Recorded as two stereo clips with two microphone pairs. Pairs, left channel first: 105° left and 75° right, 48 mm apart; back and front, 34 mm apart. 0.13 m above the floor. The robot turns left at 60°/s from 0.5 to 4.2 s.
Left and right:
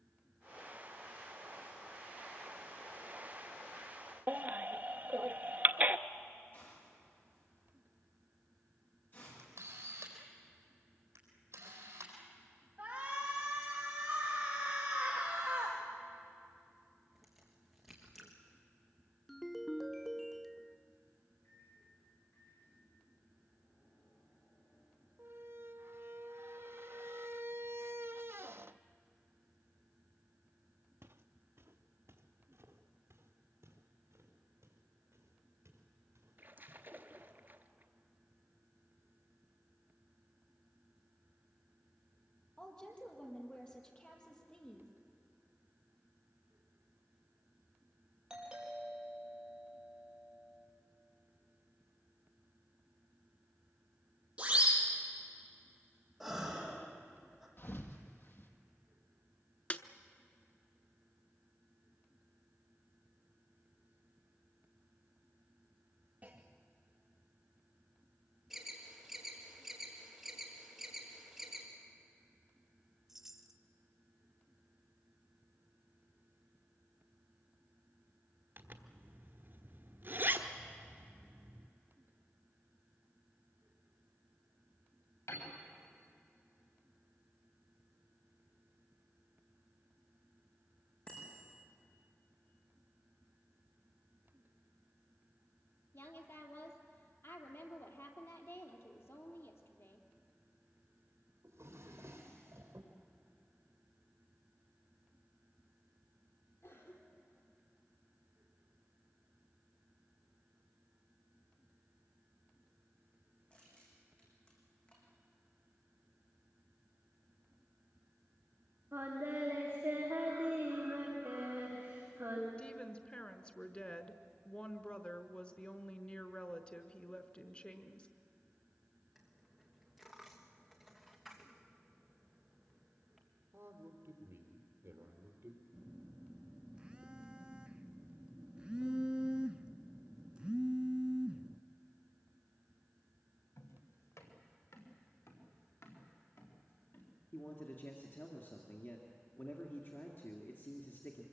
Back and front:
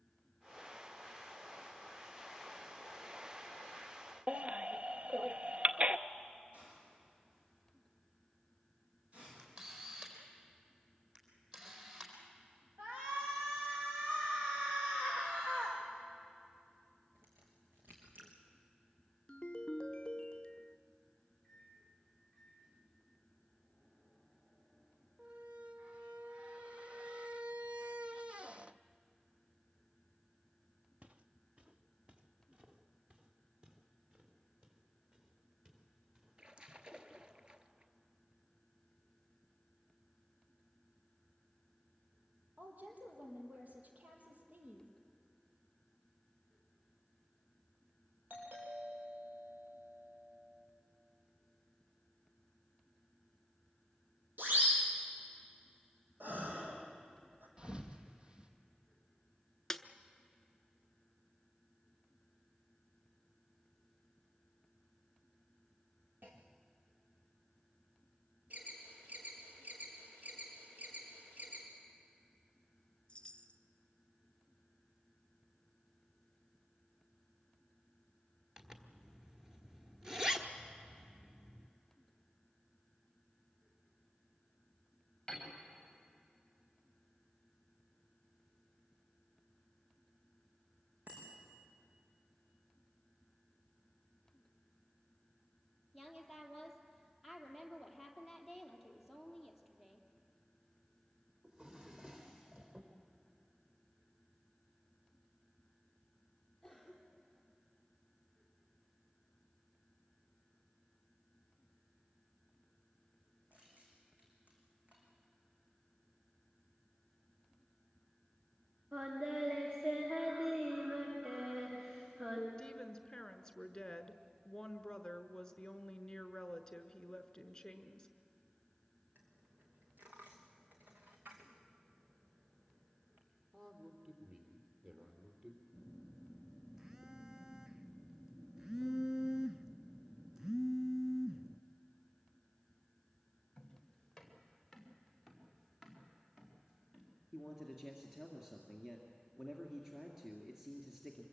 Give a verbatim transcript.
All gentlewomen wear such caps as these. Young as I was, I remember what happened that day like it was only yesterday. On the lesser Stephen's parents were dead. One brother was the only near relative he left in chains. God looked at me, then I looked at He wanted a chance to tell her something, yet whenever he tried to, it seemed to stick in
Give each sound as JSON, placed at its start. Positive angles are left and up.
{"t": 4.3, "sound": "a baby crying", "azimuth_deg": -35, "distance_m": 0.6}
{"t": 6.5, "sound": "a hiss", "azimuth_deg": 55, "distance_m": 9.5}
{"t": 9.4, "sound": "a camera shutter", "azimuth_deg": -55, "distance_m": 4.0}
{"t": 12.8, "sound": "a shout", "azimuth_deg": -10, "distance_m": 9.0}
{"t": 17.1, "sound": "a crack", "azimuth_deg": 15, "distance_m": 3.5}
{"t": 19.3, "sound": "a ringtone", "azimuth_deg": -165, "distance_m": 0.6}
{"t": 21.4, "sound": "a microwave", "azimuth_deg": 90, "distance_m": 8.5}
{"t": 25.2, "sound": "a squeak", "azimuth_deg": -45, "distance_m": 0.6}
{"t": 31.0, "sound": "footsteps", "azimuth_deg": -45, "distance_m": 0.9}
{"t": 36.4, "sound": "a splash", "azimuth_deg": -45, "distance_m": 1.0}
{"t": 42.6, "sound": "a woman speaking", "azimuth_deg": 40, "distance_m": 4.0}
{"t": 48.3, "sound": "a doorbell", "azimuth_deg": 0, "distance_m": 5.5}
{"t": 54.4, "sound": "a siren", "azimuth_deg": -10, "distance_m": 7.5}
{"t": 56.2, "sound": "a gasp", "azimuth_deg": 15, "distance_m": 3.5}
{"t": 57.6, "sound": "a thud", "azimuth_deg": 65, "distance_m": 1.8}
{"t": 59.7, "sound": "a snare drum", "azimuth_deg": 115, "distance_m": 0.8}
{"t": 66.2, "sound": "a clunk", "azimuth_deg": -15, "distance_m": 2.0}
{"t": 68.5, "sound": "an alarm", "azimuth_deg": 10, "distance_m": 3.5}
{"t": 73.1, "sound": "a chime", "azimuth_deg": -145, "distance_m": 1.1}
{"t": 78.6, "sound": "a zipper", "azimuth_deg": -60, "distance_m": 1.3}
{"t": 85.3, "sound": "a piano", "azimuth_deg": 105, "distance_m": 8.5}
{"t": 91.1, "sound": "a bicycle bell", "azimuth_deg": 45, "distance_m": 7.5}
{"t": 95.9, "sound": "a woman speaking", "azimuth_deg": 85, "distance_m": 3.0}
{"t": 101.4, "sound": "a drawer", "azimuth_deg": -55, "distance_m": 3.5}
{"t": 106.6, "sound": "a cough", "azimuth_deg": 90, "distance_m": 4.0}
{"t": 113.5, "sound": "crushing", "azimuth_deg": 45, "distance_m": 5.5}
{"t": 118.9, "sound": "singing", "azimuth_deg": -30, "distance_m": 7.5}
{"t": 122.6, "sound": "a woman speaking", "azimuth_deg": 140, "distance_m": 1.2}
{"t": 129.2, "sound": "a dropped coin", "azimuth_deg": 20, "distance_m": 2.5}
{"t": 133.5, "sound": "a man speaking", "azimuth_deg": -45, "distance_m": 3.5}
{"t": 135.7, "sound": "a phone buzzing", "azimuth_deg": -45, "distance_m": 0.6}
{"t": 143.6, "sound": "footsteps", "azimuth_deg": 110, "distance_m": 4.5}
{"t": 147.3, "sound": "a man speaking", "azimuth_deg": 80, "distance_m": 1.9}